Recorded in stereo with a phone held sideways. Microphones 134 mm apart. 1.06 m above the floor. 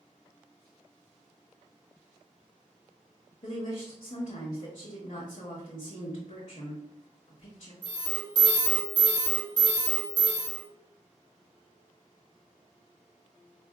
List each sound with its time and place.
3.4 s a woman speaking: 70° left (ahead or behind), 1.1 m
7.8 s an alarm: 40° left (ahead or behind), 1.5 m